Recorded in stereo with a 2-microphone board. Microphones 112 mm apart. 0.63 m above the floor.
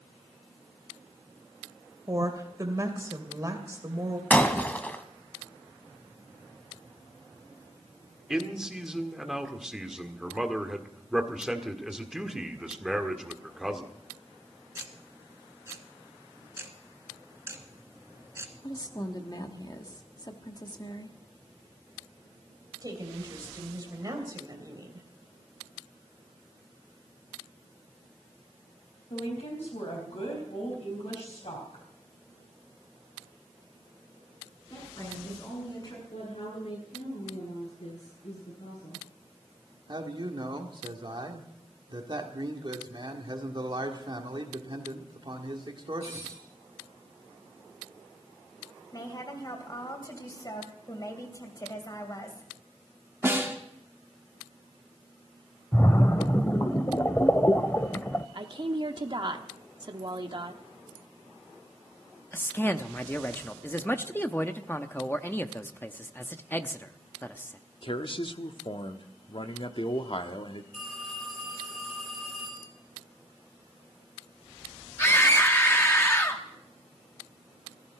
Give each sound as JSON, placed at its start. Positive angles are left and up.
{"t": 2.1, "sound": "a woman speaking", "side_deg": -30, "distance_m": 2.5}
{"t": 4.3, "sound": "breaking glass", "side_deg": 15, "distance_m": 1.0}
{"t": 8.3, "sound": "a man speaking", "side_deg": -5, "distance_m": 1.5}
{"t": 14.8, "sound": "ticking", "side_deg": -25, "distance_m": 1.1}
{"t": 18.6, "sound": "a woman speaking", "side_deg": 35, "distance_m": 1.2}
{"t": 22.8, "sound": "a woman speaking", "side_deg": -35, "distance_m": 3.5}
{"t": 29.1, "sound": "a woman speaking", "side_deg": 70, "distance_m": 4.0}
{"t": 34.7, "sound": "a woman speaking", "side_deg": 40, "distance_m": 7.0}
{"t": 36.1, "sound": "a woman speaking", "side_deg": 85, "distance_m": 10.0}
{"t": 39.9, "sound": "a man speaking", "side_deg": -45, "distance_m": 2.0}
{"t": 46.0, "sound": "cutlery clinking", "side_deg": 70, "distance_m": 8.0}
{"t": 48.9, "sound": "a woman speaking", "side_deg": 35, "distance_m": 3.0}
{"t": 53.2, "sound": "a snare drum", "side_deg": -20, "distance_m": 1.8}
{"t": 55.7, "sound": "a splash", "side_deg": 25, "distance_m": 0.6}
{"t": 58.4, "sound": "a woman speaking", "side_deg": -45, "distance_m": 1.0}
{"t": 62.3, "sound": "a man speaking", "side_deg": 20, "distance_m": 0.7}
{"t": 67.8, "sound": "a man speaking", "side_deg": 50, "distance_m": 0.9}
{"t": 70.7, "sound": "a phone ringing", "side_deg": 0, "distance_m": 8.5}
{"t": 75.0, "sound": "a scream", "side_deg": 20, "distance_m": 0.8}